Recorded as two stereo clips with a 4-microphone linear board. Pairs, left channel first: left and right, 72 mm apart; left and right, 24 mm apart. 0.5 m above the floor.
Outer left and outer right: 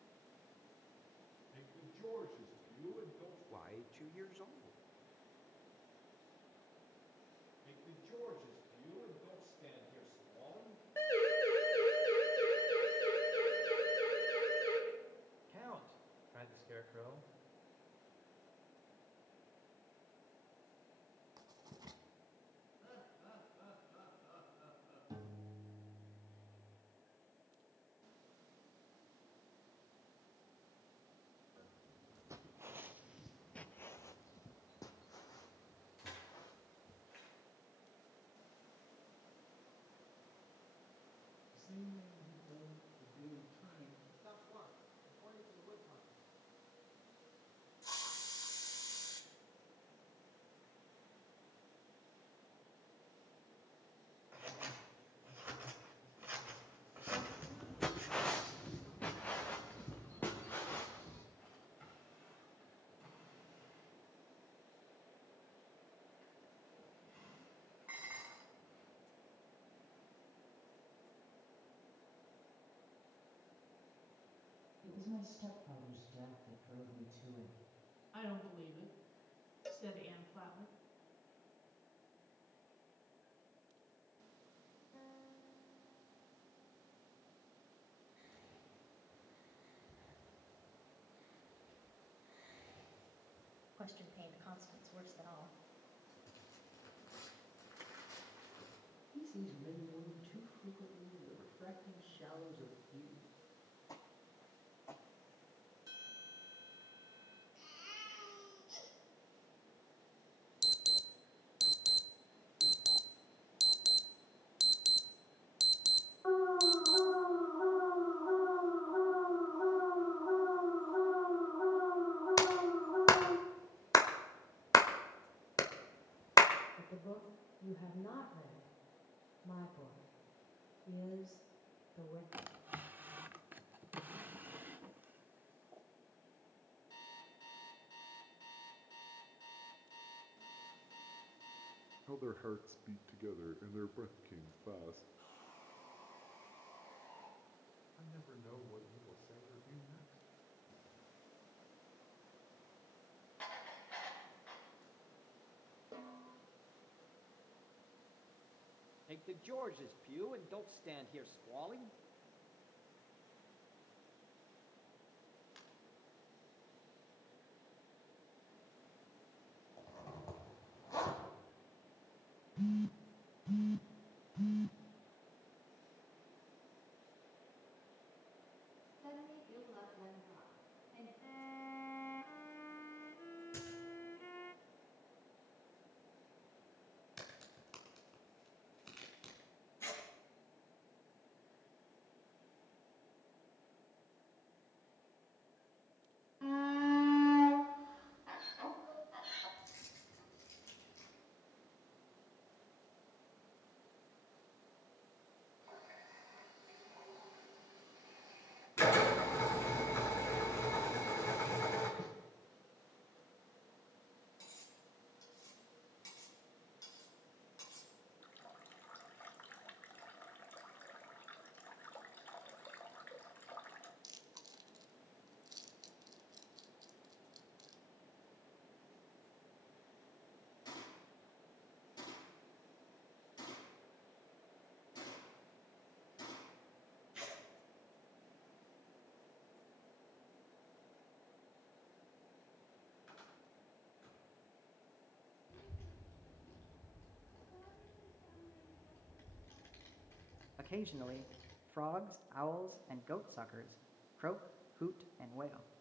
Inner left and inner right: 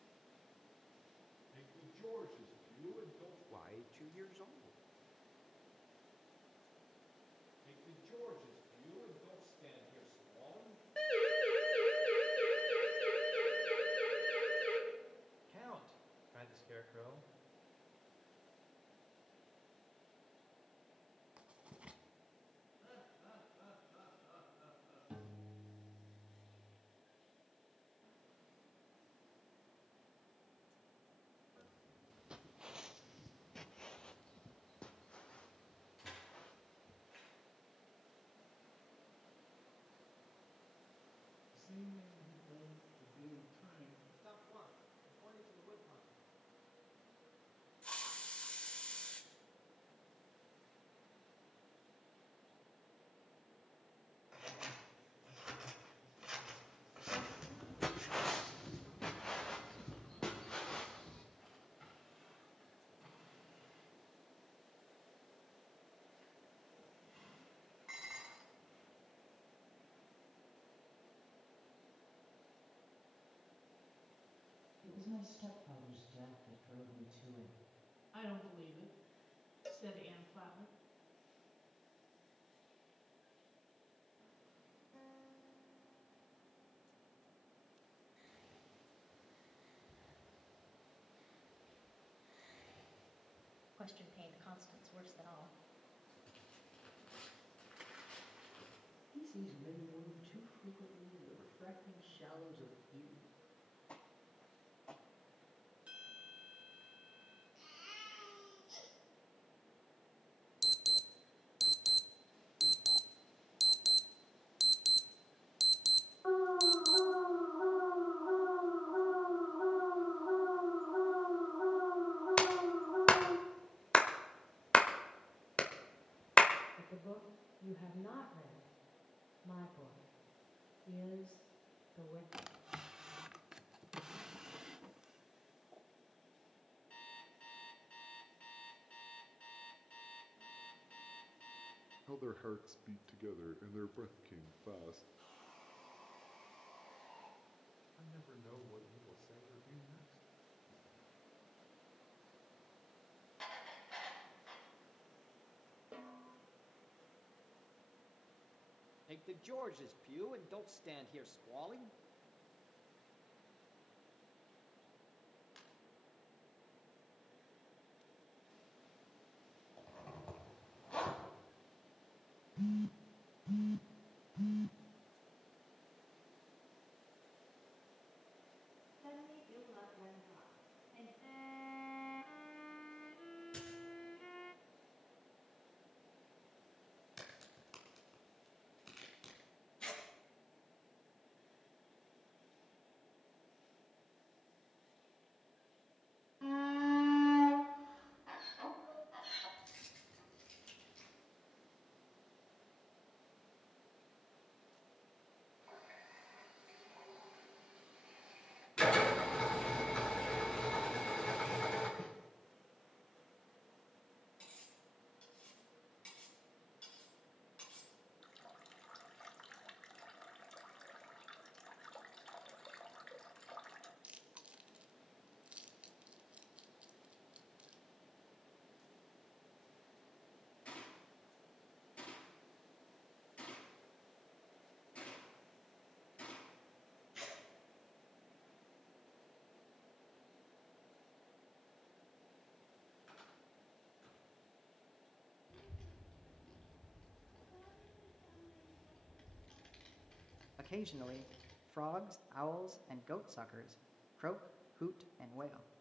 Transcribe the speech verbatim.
George is blue and goes wide two years old. George is blue and don't stand here squalling. Count, cried the Scarecrow. It was my stepfather's death that drove me to it. I don't believe it, said Anne flatly. Question pained Constance worse than all. He sees men more than too frequently in the refracting shallows of theory. The book you have not read, my book, is The Wicked. How their hearts beat together and their breath came fast. I never know what you will say or do next, he said. Take the George's pew and don't stand here squalling. Suddenly Bill left one drop, and occasionally, frogs, owls, and goat-suckers croak, hoot, and wail.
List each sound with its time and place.
1.5 s a man speaking: 5° left (ahead or behind), 4 m; by 3.4 s centre (ahead or behind), 5.5 m
3.5 s a man speaking: centre (ahead or behind), 0.8 m
7.6 s a man speaking: 5° left (ahead or behind), 8.5 m
11.0 s a siren: 35° left (ahead or behind), 2 m; by 14.8 s 65° left (ahead or behind), 4 m
15.5 s a man speaking: 30° right (ahead or behind), 2 m
21.4 s writing: 65° right (ahead or behind), 1.1 m
22.8 s laughter: 10° left (ahead or behind), 6 m
25.1 s a piano: 60° right (ahead or behind), 1.7 m
31.6 s footsteps: 50° right (ahead or behind), 1.3 m; by 37.0 s 60° left (ahead or behind), 2.5 m
36.0 s crushing: centre (ahead or behind), 9.5 m
41.5 s a man speaking: 10° right (ahead or behind), 5.5 m
44.1 s a man speaking: 35° right (ahead or behind), 5 m
47.8 s a hiss: 60° left (ahead or behind), 1.3 m
54.3 s scissors: 30° right (ahead or behind), 2.5 m
57.1 s footsteps: 10° right (ahead or behind), 1.1 m; by 61.2 s 30° left (ahead or behind), 3.5 m
61.4 s a drawer: 15° left (ahead or behind), 10 m
67.9 s dishes clattering: 25° right (ahead or behind), 3 m
74.8 s a woman speaking: 40° right (ahead or behind), 3 m
78.1 s a woman speaking: 5° left (ahead or behind), 6.5 m
79.7 s a cowbell: 5° left (ahead or behind), 0.7 m
84.9 s a guitar: 25° left (ahead or behind), 4 m
88.2 s whispering: 20° right (ahead or behind), 4 m
93.8 s a woman speaking: 40° right (ahead or behind), 2.5 m
96.1 s tearing paper: 50° left (ahead or behind), 3.5 m
97.8 s a splash: 50° right (ahead or behind), 2.5 m
99.1 s a man speaking: 5° left (ahead or behind), 6 m
103.9 s footsteps: 55° left (ahead or behind), 1.3 m; by 105.0 s 35° left (ahead or behind), 1.6 m
105.9 s a bell: 60° right (ahead or behind), 3 m
107.5 s a baby crying: 10° right (ahead or behind), 5.5 m
110.6 s an alarm: 10° right (ahead or behind), 0.5 m
116.2 s an alarm: 25° left (ahead or behind), 1.6 m
122.4 s a clap: 55° left (ahead or behind), 1.1 m
126.8 s a woman speaking: 60° left (ahead or behind), 1.8 m
132.3 s a drawer: 25° right (ahead or behind), 0.5 m
136.9 s an alarm clock: 70° left (ahead or behind), 3 m
142.1 s a man speaking: 35° right (ahead or behind), 0.8 m
145.2 s sawing: 30° left (ahead or behind), 6 m
148.0 s a man speaking: 20° left (ahead or behind), 1.7 m
153.4 s dishes clattering: 20° left (ahead or behind), 4.5 m
155.9 s a snare drum: 60° right (ahead or behind), 1.4 m
159.1 s a man speaking: 20° right (ahead or behind), 0.7 m
165.6 s a ringtone: 5° right (ahead or behind), 3.5 m
169.8 s a zipper: 55° left (ahead or behind), 2.5 m
172.6 s a phone buzzing: centre (ahead or behind), 0.6 m
179.0 s a woman speaking: 15° right (ahead or behind), 4.5 m
181.2 s a violin: 30° left (ahead or behind), 0.7 m
183.5 s a dropped coin: 40° left (ahead or behind), 3 m
187.2 s a crack: 5° left (ahead or behind), 3 m
189.8 s tearing paper: 35° left (ahead or behind), 5 m
196.4 s a shout: 10° right (ahead or behind), 5.5 m
199.6 s keys jangling: 40° left (ahead or behind), 3.5 m
205.6 s a running tap: 65° right (ahead or behind), 3 m
208.8 s a drill: 40° left (ahead or behind), 5.5 m
212.0 s a snare drum: 70° left (ahead or behind), 3.5 m
214.4 s cutlery clinking: 55° left (ahead or behind), 4 m
218.2 s a running tap: 25° left (ahead or behind), 1.0 m
224.0 s chewing: 65° right (ahead or behind), 0.8 m
230.7 s a gunshot: 80° left, 4 m
237.1 s tearing paper: 10° right (ahead or behind), 8 m
243.1 s a cupboard door: 10° left (ahead or behind), 6 m
245.5 s a child speaking: 35° left (ahead or behind), 0.9 m
250.6 s a man speaking: 25° right (ahead or behind), 0.7 m